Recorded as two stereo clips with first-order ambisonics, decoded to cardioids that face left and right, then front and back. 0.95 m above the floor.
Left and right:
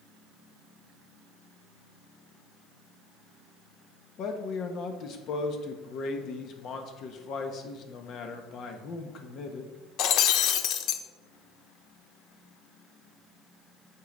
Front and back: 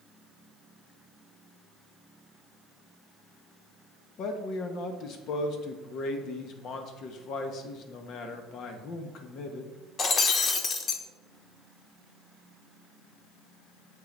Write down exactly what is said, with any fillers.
But we are not disposed to parade these monstrous vices, no matter by whom committed.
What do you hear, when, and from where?
4.2 s a man speaking: 45° left, 1.2 m
10.0 s breaking glass: 60° left, 0.8 m